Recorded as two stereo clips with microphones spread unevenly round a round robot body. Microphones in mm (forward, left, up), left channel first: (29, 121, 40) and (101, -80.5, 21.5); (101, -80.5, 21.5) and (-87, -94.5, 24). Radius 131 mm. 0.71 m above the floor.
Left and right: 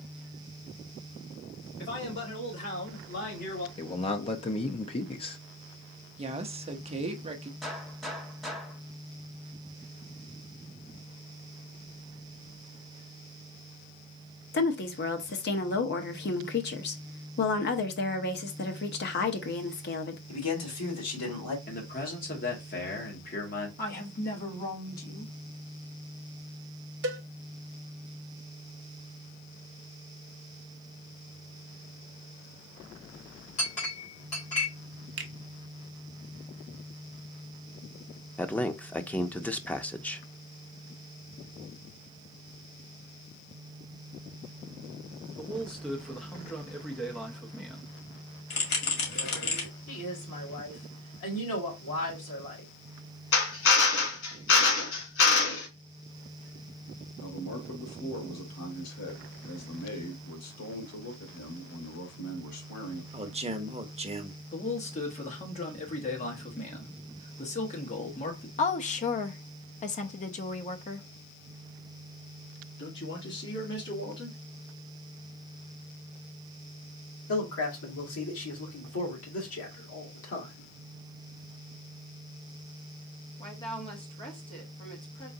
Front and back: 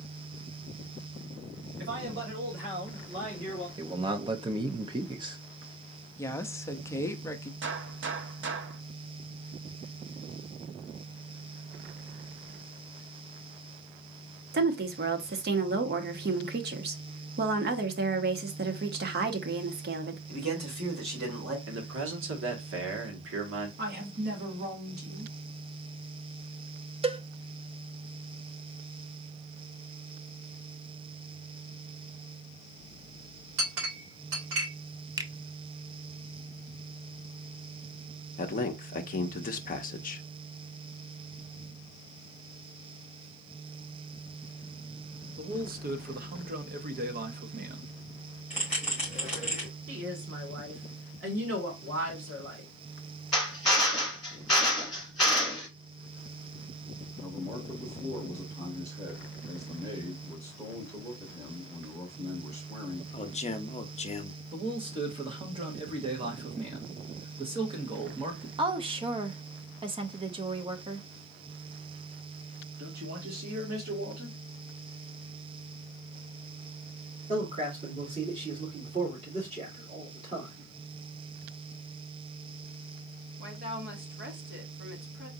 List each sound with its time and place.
1.8 s a man speaking: 150° left, 2 m; by 3.7 s 115° left, 2.5 m
3.8 s a man speaking: 150° left, 0.6 m
6.2 s a woman speaking: 60° right, 0.7 m
7.6 s a gunshot: 160° right, 0.9 m
14.5 s a woman speaking: 155° left, 0.7 m
20.3 s a man speaking: 135° left, 2.5 m
21.7 s a man speaking: 165° left, 1.2 m
23.8 s a woman speaking: 155° left, 1.3 m
27.0 s a cowbell: 110° right, 0.6 m
33.6 s a clink: 175° left, 1.3 m
35.2 s a finger snap: 100° right, 0.7 m
38.4 s a man speaking: 25° left, 0.5 m
45.4 s a man speaking: 160° right, 0.7 m
48.5 s a bell: 100° left, 2 m
49.9 s a woman speaking: 145° left, 2.5 m
53.3 s a drill: 90° left, 2.5 m
57.2 s a man speaking: 105° left, 1.9 m
63.1 s a man speaking: 30° right, 0.9 m
64.5 s a man speaking: 145° left, 1.2 m
68.6 s a woman speaking: 145° left, 0.5 m
72.8 s a man speaking: 150° left, 1.8 m
77.3 s a man speaking: 120° left, 2 m
83.4 s a woman speaking: 175° left, 1.4 m